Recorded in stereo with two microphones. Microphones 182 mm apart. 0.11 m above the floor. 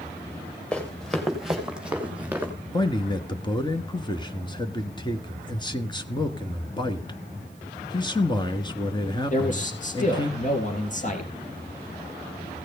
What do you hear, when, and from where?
0.7 s running footsteps: 5° left (ahead or behind), 3.5 m; by 2.5 s 10° right (ahead or behind), 4.5 m
2.7 s a man speaking: 25° left (ahead or behind), 1.1 m
9.3 s a man speaking: 45° left (ahead or behind), 2.5 m